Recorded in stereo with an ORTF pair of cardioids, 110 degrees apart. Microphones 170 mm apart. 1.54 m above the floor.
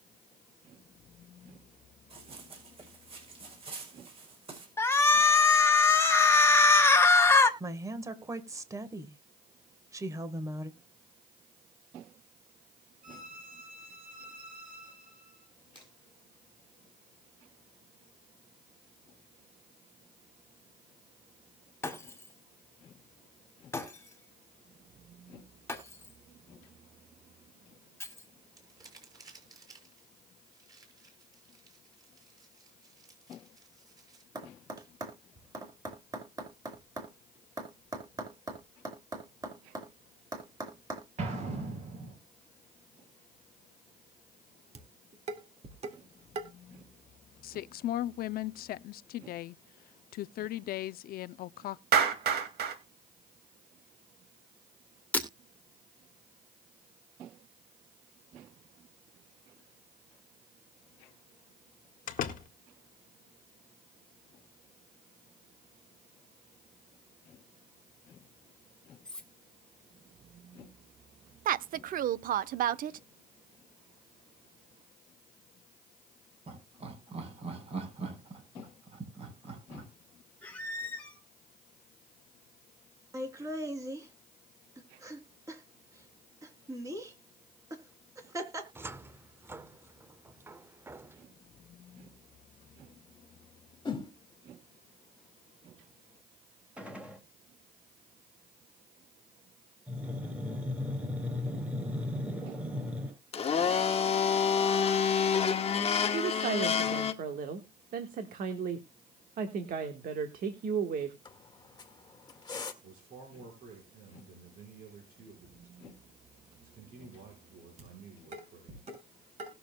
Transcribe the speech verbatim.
My hands are quite steady. She held them out. Six more women sentenced today to thirty days in Okaka. That's the cruel part about it. Crazy. Me? For a little, then said kindly, "I think I had better take you away." Was far more afraid of him than of any other two of the beasts. His continued life was, I knew, was afraid.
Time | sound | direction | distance
2.1 | running footsteps | 35° right | 5 m
4.8 | a shout | 15° left | 2.5 m
7.6 | a woman speaking | 20° right | 1.6 m
13.0 | a violin | 60° right | 7 m
15.8 | a finger snap | 30° right | 9 m
21.8 | breaking glass | 15° left | 2.5 m
28.6 | crumpling | 20° right | 6.5 m
34.4 | tapping | 25° right | 4.5 m
41.2 | an explosion | 40° right | 6.5 m
44.8 | dishes clattering | 40° right | 1.9 m
47.4 | a woman speaking | 65° left | 0.5 m
51.9 | a clap | 70° right | 2.5 m
55.1 | breaking glass | 10° left | 2.5 m
62.1 | a door slam | 55° left | 1.6 m
69.0 | cutlery clinking | 5° left | 1.9 m
71.5 | a woman speaking | 55° right | 0.8 m
76.5 | laughter | 35° right | 5 m
80.4 | a squeak | 10° left | 2.5 m
83.1 | laughter | 20° right | 3.5 m
88.8 | a cupboard door | 15° right | 0.7 m
93.8 | a whoosh | 25° left | 2 m
96.8 | a gunshot | 10° right | 2.5 m
99.9 | breathing | 10° right | 5.5 m
103.3 | a blender | 40° left | 1.3 m
106.1 | a woman speaking | 60° right | 1.5 m
111.2 | a squeak | 25° left | 1.9 m
112.8 | a man speaking | 60° right | 5 m
117.8 | dishes clattering | 40° right | 7 m